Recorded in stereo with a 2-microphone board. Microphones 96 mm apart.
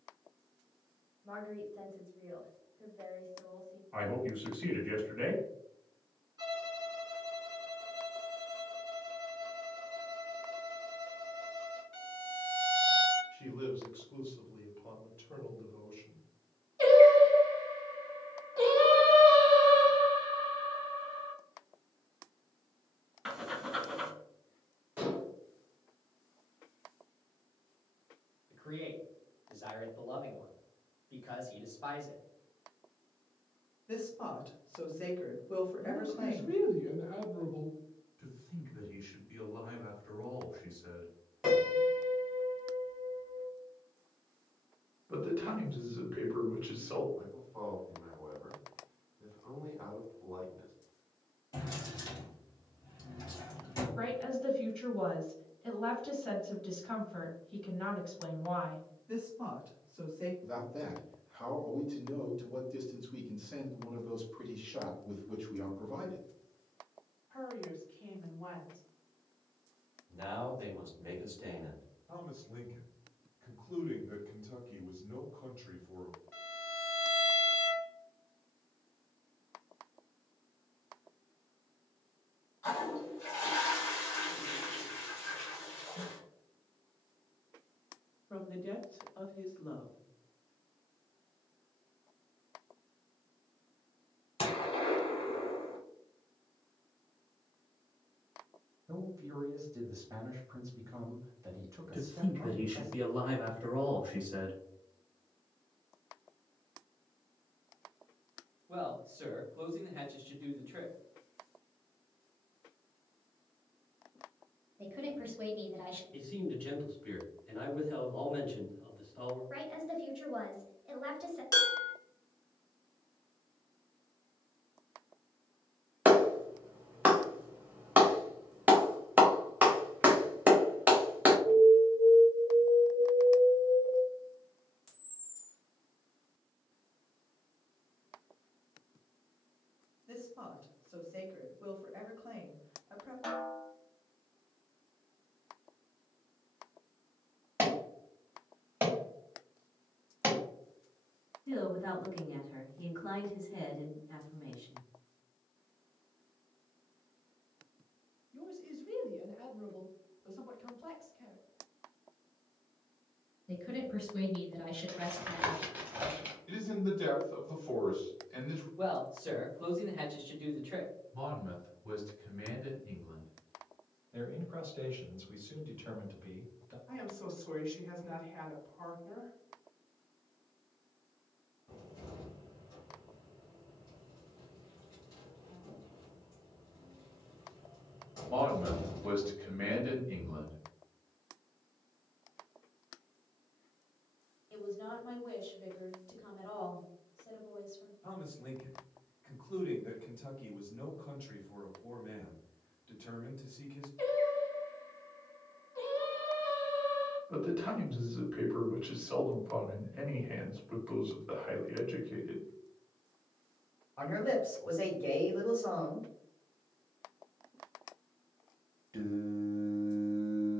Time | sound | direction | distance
1.2 | a woman speaking | 5° right (ahead or behind) | 1.5 m
3.9 | a man speaking | 10° right (ahead or behind) | 1.7 m
6.4 | a violin | 45° right (ahead or behind) | 0.7 m
11.9 | a violin | 10° left (ahead or behind) | 1.7 m
13.3 | a man speaking | 25° left (ahead or behind) | 1.0 m
16.8 | singing | 40° right (ahead or behind) | 1.6 m
23.2 | breathing | 5° right (ahead or behind) | 0.5 m
25.0 | dishes clattering | 20° right (ahead or behind) | 1.1 m
28.5 | a man speaking | 30° left (ahead or behind) | 1.6 m
33.9 | a woman speaking | 15° left (ahead or behind) | 0.9 m
35.8 | a man speaking | 25° left (ahead or behind) | 1.7 m
38.2 | a man speaking | 15° left (ahead or behind) | 1.7 m
41.4 | a piano | 10° right (ahead or behind) | 1.2 m
45.1 | a man speaking | 20° right (ahead or behind) | 1.1 m
47.2 | a man speaking | 25° right (ahead or behind) | 1.6 m
51.5 | a drawer | 45° left (ahead or behind) | 1.6 m
54.0 | a woman speaking | 5° left (ahead or behind) | 1.7 m
59.1 | a woman speaking | 15° right (ahead or behind) | 1.5 m
60.4 | a man speaking | 5° right (ahead or behind) | 0.9 m
67.3 | a woman speaking | 15° left (ahead or behind) | 1.9 m
70.1 | a man speaking | 30° right (ahead or behind) | 1.4 m
72.1 | a man speaking | 25° right (ahead or behind) | 1.8 m
76.3 | a violin | 20° left (ahead or behind) | 1.5 m
82.6 | a toilet flushing | 25° left (ahead or behind) | 1.3 m
88.3 | a woman speaking | 15° left (ahead or behind) | 0.9 m
94.4 | a gunshot | 75° left (ahead or behind) | 0.8 m
98.9 | a man speaking | 35° right (ahead or behind) | 1.1 m
101.9 | a man speaking | 10° right (ahead or behind) | 1.7 m
108.7 | a man speaking | 25° right (ahead or behind) | 1.0 m
114.8 | a woman speaking | 20° right (ahead or behind) | 0.9 m
116.1 | a man speaking | 15° left (ahead or behind) | 1.7 m
119.5 | a woman speaking | 10° right (ahead or behind) | 1.0 m
121.5 | dishes clattering | 40° left (ahead or behind) | 1.5 m
126.0 | a clap | 20° right (ahead or behind) | 0.7 m
131.5 | an alarm | 50° right (ahead or behind) | 1.2 m
134.9 | a camera shutter | 5° left (ahead or behind) | 1.2 m
140.1 | a woman speaking | 25° right (ahead or behind) | 1.1 m
143.2 | a snare drum | 5° left (ahead or behind) | 0.7 m
147.6 | an alarm | 25° right (ahead or behind) | 0.7 m
151.5 | a woman speaking | 35° left (ahead or behind) | 1.8 m
158.3 | a man speaking | centre (ahead or behind) | 1.1 m
163.5 | a woman speaking | 10° left (ahead or behind) | 2.0 m
164.9 | tapping | 20° right (ahead or behind) | 0.7 m
166.5 | a man speaking | 5° left (ahead or behind) | 1.5 m
168.8 | a man speaking | 15° right (ahead or behind) | 1.0 m
171.1 | a man speaking | 25° right (ahead or behind) | 1.9 m
174.1 | a man speaking | 25° right (ahead or behind) | 1.3 m
176.9 | a woman speaking | 5° left (ahead or behind) | 1.9 m
181.7 | a cupboard door | 40° left (ahead or behind) | 1.4 m
188.3 | a man speaking | 20° right (ahead or behind) | 1.2 m
194.5 | a woman speaking | 25° left (ahead or behind) | 1.7 m
198.0 | a man speaking | 20° left (ahead or behind) | 1.5 m
204.0 | singing | 30° left (ahead or behind) | 0.7 m
207.3 | a man speaking | 15° right (ahead or behind) | 1.3 m
214.0 | a man speaking | 20° left (ahead or behind) | 1.3 m
218.9 | singing | 35° right (ahead or behind) | 0.6 m